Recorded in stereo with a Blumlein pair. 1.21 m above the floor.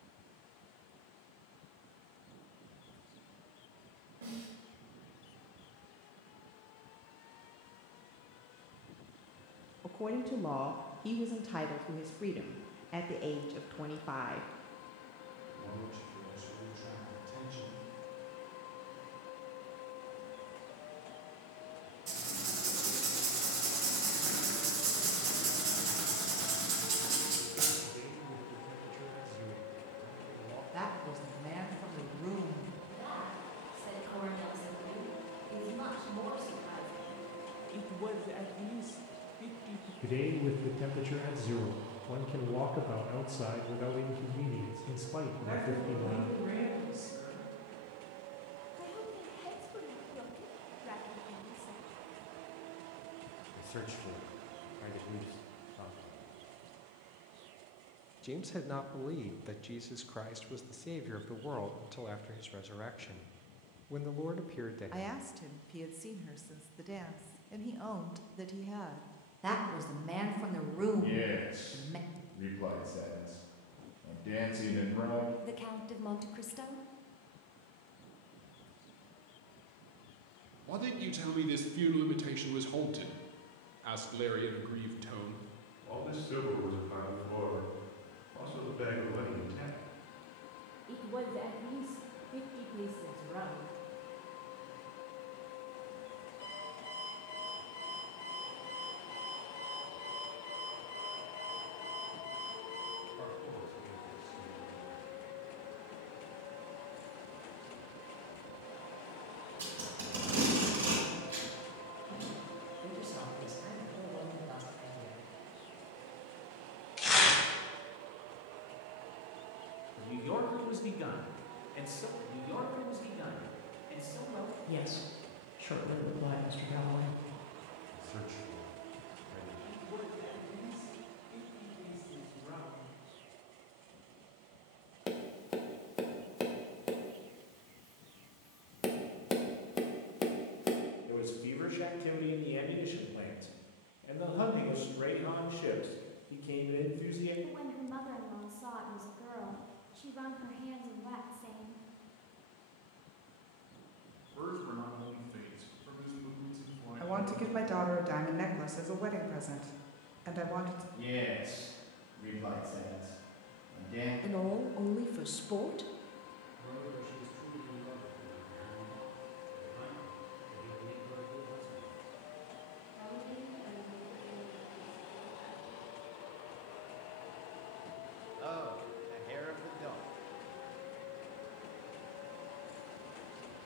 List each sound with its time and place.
4.2 s a snare drum: 60° right, 1.9 m
9.8 s a woman speaking: 5° left, 0.5 m
15.5 s a man speaking: 50° right, 2 m
22.1 s writing: 35° right, 1.5 m
27.9 s a man speaking: 45° right, 0.8 m
30.7 s a woman speaking: 15° right, 1.3 m
32.9 s a woman speaking: 45° right, 1.5 m
37.7 s a woman speaking: 10° left, 0.7 m
40.0 s a man speaking: 25° left, 0.7 m
45.3 s a woman speaking: 60° right, 2 m
48.8 s a woman speaking: 25° left, 0.9 m
53.6 s a man speaking: 50° left, 0.7 m
58.2 s a man speaking: 5° left, 0.6 m
64.9 s a woman speaking: 5° right, 0.6 m
69.4 s a woman speaking: 15° right, 1.2 m
71.0 s a man speaking: 50° left, 0.9 m
75.4 s a woman speaking: 30° left, 0.8 m
80.7 s a man speaking: 50° right, 0.7 m
85.8 s a man speaking: 45° left, 2.5 m
90.9 s a woman speaking: 20° right, 1.0 m
96.4 s an alarm clock: 60° left, 2.5 m
103.2 s a man speaking: 20° left, 3 m
109.6 s tape being pulled: 65° right, 2.5 m
112.8 s a man speaking: 35° right, 1.4 m
117.0 s tearing paper: 20° left, 1.2 m
120.0 s a man speaking: 45° left, 1.2 m
122.2 s a man speaking: 40° left, 2.5 m
124.7 s a woman speaking: 60° left, 0.8 m
127.9 s a man speaking: 45° right, 1.0 m
129.6 s a woman speaking: 35° left, 3 m
135.1 s tapping: 15° left, 0.9 m
141.1 s a man speaking: 70° left, 1.0 m
147.4 s a woman speaking: 20° right, 1.1 m
154.3 s a man speaking: 40° right, 1.5 m
157.0 s a woman speaking: 25° right, 1.2 m
160.9 s a man speaking: 40° left, 2.5 m
164.2 s a woman speaking: 20° left, 0.9 m
166.6 s a man speaking: 60° right, 2.5 m
172.9 s a woman speaking: 55° left, 1.9 m
178.4 s a man speaking: 30° right, 0.7 m